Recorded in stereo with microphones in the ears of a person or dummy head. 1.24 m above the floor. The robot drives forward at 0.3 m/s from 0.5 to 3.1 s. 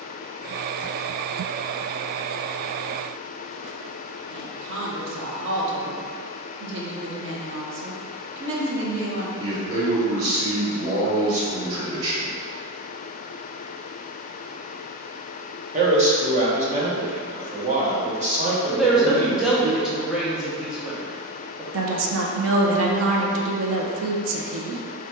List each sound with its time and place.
4.3 s a woman speaking: 70° right (ahead or behind), 1.1 m
9.4 s a man speaking: 75° right (ahead or behind), 1.8 m
15.7 s a man speaking: 35° right (ahead or behind), 0.9 m
18.7 s a woman speaking: 5° right (ahead or behind), 0.8 m
21.7 s a woman speaking: 65° right (ahead or behind), 0.8 m